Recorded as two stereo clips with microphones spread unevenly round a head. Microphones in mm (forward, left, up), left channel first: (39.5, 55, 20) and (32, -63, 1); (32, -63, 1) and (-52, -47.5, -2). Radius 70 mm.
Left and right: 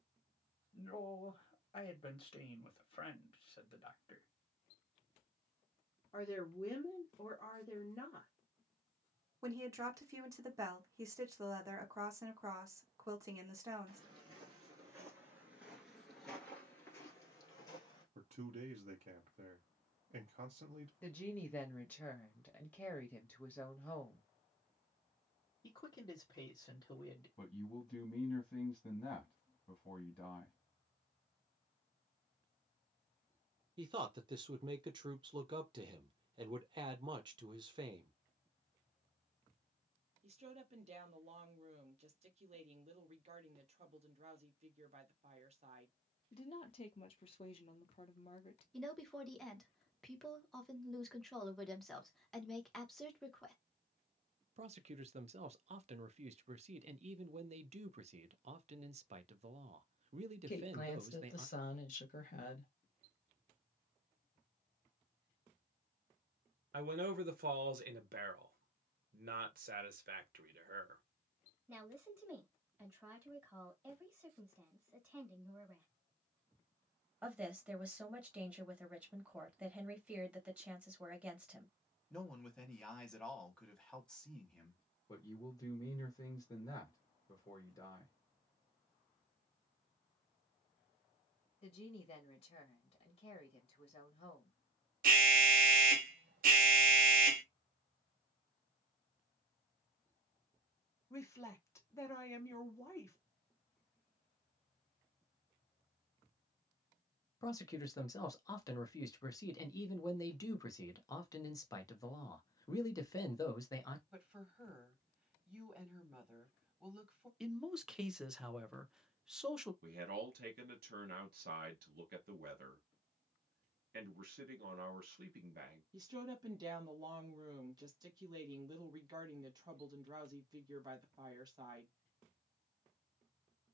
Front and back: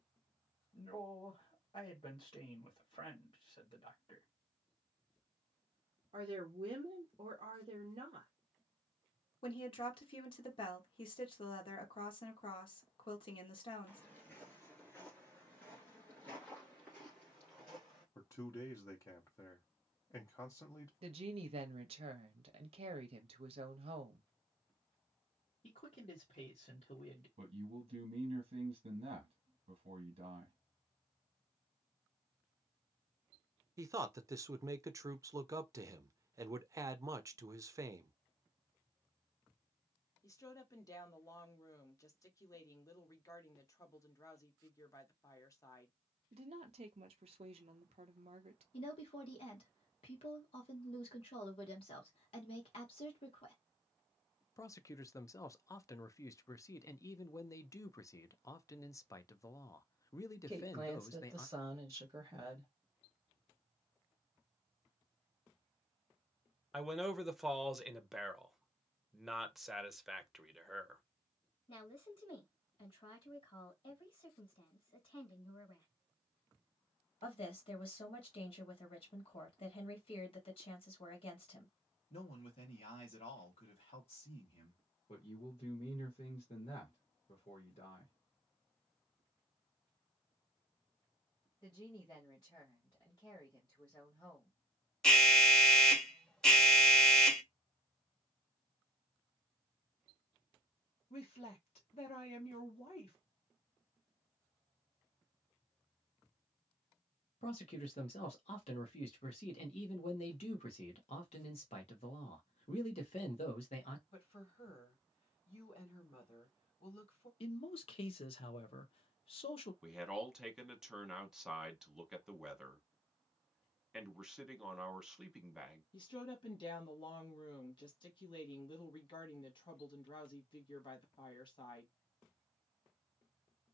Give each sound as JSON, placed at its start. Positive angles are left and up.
{"t": 0.7, "sound": "a man speaking", "azimuth_deg": 45, "distance_m": 1.5}
{"t": 6.1, "sound": "a woman speaking", "azimuth_deg": 145, "distance_m": 0.7}
{"t": 9.4, "sound": "a woman speaking", "azimuth_deg": -30, "distance_m": 1.2}
{"t": 13.9, "sound": "footsteps", "azimuth_deg": -65, "distance_m": 1.8}
{"t": 18.1, "sound": "a man speaking", "azimuth_deg": -60, "distance_m": 0.8}
{"t": 21.0, "sound": "a woman speaking", "azimuth_deg": 165, "distance_m": 0.8}
{"t": 25.6, "sound": "a man speaking", "azimuth_deg": 30, "distance_m": 1.2}
{"t": 27.4, "sound": "a man speaking", "azimuth_deg": 150, "distance_m": 1.2}
{"t": 33.8, "sound": "a man speaking", "azimuth_deg": -140, "distance_m": 0.6}
{"t": 40.2, "sound": "a woman speaking", "azimuth_deg": -60, "distance_m": 1.0}
{"t": 46.3, "sound": "a woman speaking", "azimuth_deg": 140, "distance_m": 0.6}
{"t": 48.7, "sound": "a woman speaking", "azimuth_deg": 0, "distance_m": 1.3}
{"t": 54.6, "sound": "a man speaking", "azimuth_deg": -60, "distance_m": 0.5}
{"t": 60.5, "sound": "a woman speaking", "azimuth_deg": 100, "distance_m": 1.0}
{"t": 66.7, "sound": "a man speaking", "azimuth_deg": -100, "distance_m": 0.8}
{"t": 71.7, "sound": "a woman speaking", "azimuth_deg": -10, "distance_m": 1.8}
{"t": 77.2, "sound": "a woman speaking", "azimuth_deg": -15, "distance_m": 1.8}
{"t": 82.1, "sound": "a man speaking", "azimuth_deg": 5, "distance_m": 1.6}
{"t": 85.1, "sound": "a man speaking", "azimuth_deg": 25, "distance_m": 1.3}
{"t": 91.6, "sound": "a woman speaking", "azimuth_deg": 55, "distance_m": 1.6}
{"t": 95.0, "sound": "an alarm", "azimuth_deg": -95, "distance_m": 0.9}
{"t": 101.1, "sound": "a woman speaking", "azimuth_deg": 20, "distance_m": 1.1}
{"t": 107.4, "sound": "a man speaking", "azimuth_deg": 25, "distance_m": 1.0}
{"t": 114.1, "sound": "a woman speaking", "azimuth_deg": -15, "distance_m": 1.8}
{"t": 117.4, "sound": "a man speaking", "azimuth_deg": -5, "distance_m": 0.6}
{"t": 119.8, "sound": "a man speaking", "azimuth_deg": -105, "distance_m": 1.1}
{"t": 125.9, "sound": "a woman speaking", "azimuth_deg": -35, "distance_m": 1.4}